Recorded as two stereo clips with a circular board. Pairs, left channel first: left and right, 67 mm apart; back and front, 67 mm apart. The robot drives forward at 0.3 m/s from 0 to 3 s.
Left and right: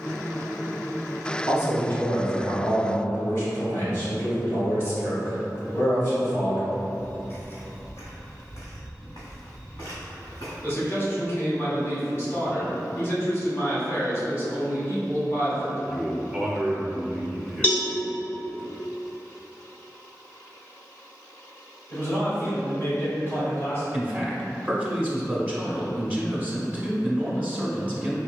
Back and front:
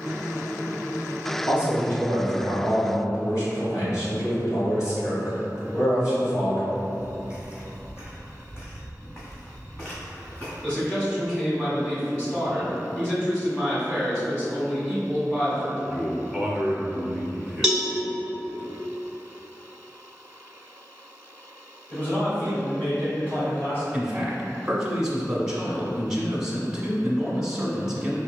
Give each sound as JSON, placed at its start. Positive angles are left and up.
{"t": 1.5, "sound": "a man speaking", "azimuth_deg": 135, "distance_m": 1.8}
{"t": 6.7, "sound": "footsteps", "azimuth_deg": 170, "distance_m": 0.7}
{"t": 10.6, "sound": "a man speaking", "azimuth_deg": 125, "distance_m": 1.7}
{"t": 15.9, "sound": "a man speaking", "azimuth_deg": -125, "distance_m": 1.1}
{"t": 17.6, "sound": "a cowbell", "azimuth_deg": 85, "distance_m": 1.1}
{"t": 21.9, "sound": "a man speaking", "azimuth_deg": 135, "distance_m": 1.7}
{"t": 23.9, "sound": "a man speaking", "azimuth_deg": -70, "distance_m": 0.8}